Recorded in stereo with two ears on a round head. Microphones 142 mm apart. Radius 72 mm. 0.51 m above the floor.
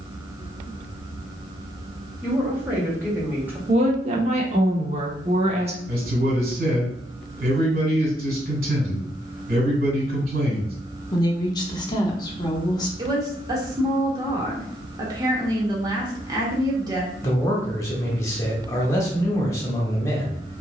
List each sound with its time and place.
2.2 s a woman speaking: 10° right (ahead or behind), 1.6 m
3.7 s a woman speaking: 40° right (ahead or behind), 0.9 m
5.9 s a man speaking: 60° right (ahead or behind), 1.9 m
11.1 s a woman speaking: 25° left (ahead or behind), 0.7 m
13.0 s a woman speaking: 25° right (ahead or behind), 1.1 m
17.2 s a man speaking: 20° left (ahead or behind), 1.0 m